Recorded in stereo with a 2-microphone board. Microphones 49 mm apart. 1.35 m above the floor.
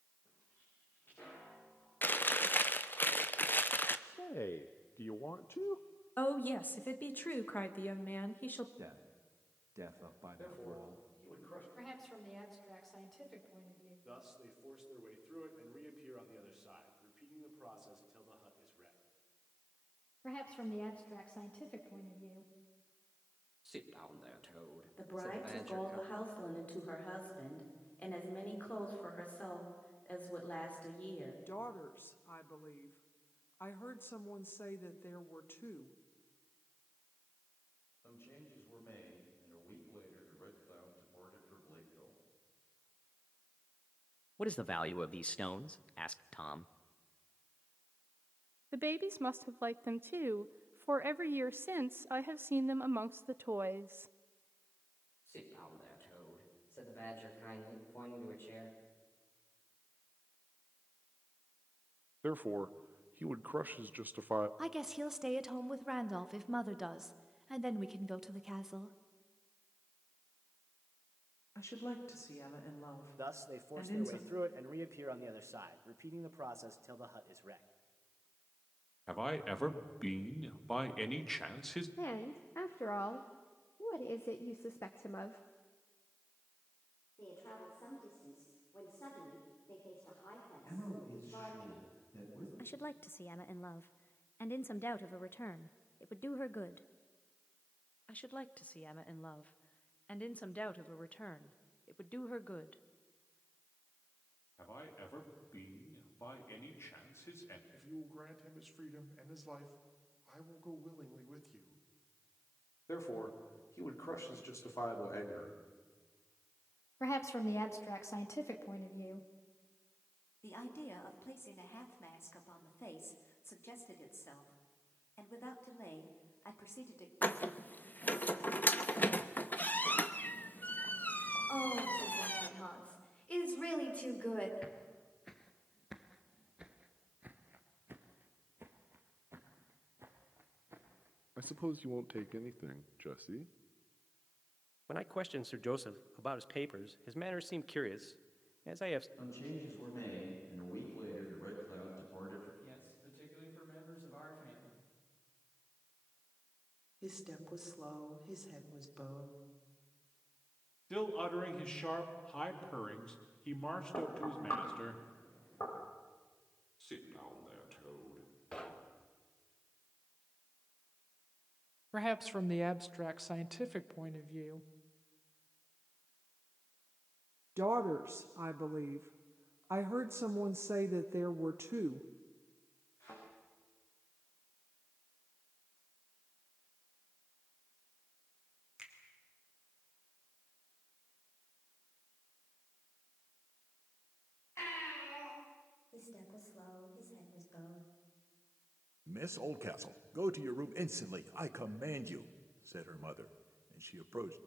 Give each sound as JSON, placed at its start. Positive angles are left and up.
{"t": 0.2, "sound": "footsteps", "side_deg": 45, "distance_m": 9.0}
{"t": 2.0, "sound": "chewing", "side_deg": 40, "distance_m": 0.9}
{"t": 4.1, "sound": "a man speaking", "side_deg": 55, "distance_m": 0.7}
{"t": 6.2, "sound": "a woman speaking", "side_deg": 40, "distance_m": 1.5}
{"t": 8.8, "sound": "a man speaking", "side_deg": -80, "distance_m": 1.8}
{"t": 10.4, "sound": "a man speaking", "side_deg": 40, "distance_m": 7.0}
{"t": 11.8, "sound": "a woman speaking", "side_deg": 5, "distance_m": 6.0}
{"t": 14.1, "sound": "a man speaking", "side_deg": -10, "distance_m": 4.0}
{"t": 20.2, "sound": "a woman speaking", "side_deg": 25, "distance_m": 2.5}
{"t": 23.6, "sound": "a man speaking", "side_deg": -5, "distance_m": 2.5}
{"t": 25.0, "sound": "a woman speaking", "side_deg": 30, "distance_m": 5.0}
{"t": 31.5, "sound": "a woman speaking", "side_deg": 45, "distance_m": 1.4}
{"t": 38.0, "sound": "a man speaking", "side_deg": 50, "distance_m": 6.0}
{"t": 44.4, "sound": "a man speaking", "side_deg": 25, "distance_m": 0.6}
{"t": 48.7, "sound": "a woman speaking", "side_deg": -50, "distance_m": 0.5}
{"t": 55.3, "sound": "a man speaking", "side_deg": 50, "distance_m": 6.5}
{"t": 62.2, "sound": "a man speaking", "side_deg": -35, "distance_m": 0.9}
{"t": 64.6, "sound": "a woman speaking", "side_deg": -10, "distance_m": 1.0}
{"t": 71.5, "sound": "a woman speaking", "side_deg": 75, "distance_m": 2.5}
{"t": 73.2, "sound": "a man speaking", "side_deg": -75, "distance_m": 1.3}
{"t": 79.1, "sound": "a man speaking", "side_deg": 10, "distance_m": 1.6}
{"t": 82.0, "sound": "a woman speaking", "side_deg": 60, "distance_m": 1.1}
{"t": 87.2, "sound": "a woman speaking", "side_deg": 65, "distance_m": 4.5}
{"t": 90.6, "sound": "a man speaking", "side_deg": 80, "distance_m": 9.5}
{"t": 92.6, "sound": "a woman speaking", "side_deg": 50, "distance_m": 0.7}
{"t": 98.1, "sound": "a woman speaking", "side_deg": 30, "distance_m": 0.9}
{"t": 104.6, "sound": "a man speaking", "side_deg": 65, "distance_m": 3.5}
{"t": 107.7, "sound": "a man speaking", "side_deg": -5, "distance_m": 2.5}
{"t": 112.9, "sound": "a man speaking", "side_deg": 80, "distance_m": 3.5}
{"t": 117.0, "sound": "a woman speaking", "side_deg": 75, "distance_m": 2.0}
{"t": 120.4, "sound": "a woman speaking", "side_deg": 60, "distance_m": 3.0}
{"t": 127.2, "sound": "a squeak", "side_deg": 35, "distance_m": 0.8}
{"t": 131.5, "sound": "a woman speaking", "side_deg": 25, "distance_m": 4.0}
{"t": 134.6, "sound": "footsteps", "side_deg": 20, "distance_m": 1.8}
{"t": 141.4, "sound": "a man speaking", "side_deg": -30, "distance_m": 0.6}
{"t": 144.9, "sound": "a man speaking", "side_deg": 0, "distance_m": 0.6}
{"t": 149.2, "sound": "a man speaking", "side_deg": 85, "distance_m": 9.0}
{"t": 152.6, "sound": "a man speaking", "side_deg": 40, "distance_m": 9.0}
{"t": 157.0, "sound": "a woman speaking", "side_deg": -10, "distance_m": 3.0}
{"t": 160.9, "sound": "a man speaking", "side_deg": 15, "distance_m": 3.0}
{"t": 163.9, "sound": "knocking", "side_deg": 75, "distance_m": 6.0}
{"t": 166.8, "sound": "a man speaking", "side_deg": 5, "distance_m": 4.5}
{"t": 168.5, "sound": "knocking", "side_deg": 20, "distance_m": 1.7}
{"t": 171.9, "sound": "a woman speaking", "side_deg": -5, "distance_m": 0.9}
{"t": 177.6, "sound": "a woman speaking", "side_deg": -60, "distance_m": 0.8}
{"t": 183.0, "sound": "a thud", "side_deg": 80, "distance_m": 9.5}
{"t": 188.8, "sound": "a finger snap", "side_deg": -10, "distance_m": 4.5}
{"t": 194.6, "sound": "a baby crying", "side_deg": 70, "distance_m": 9.5}
{"t": 195.9, "sound": "a woman speaking", "side_deg": 90, "distance_m": 5.5}
{"t": 199.1, "sound": "a man speaking", "side_deg": -65, "distance_m": 1.2}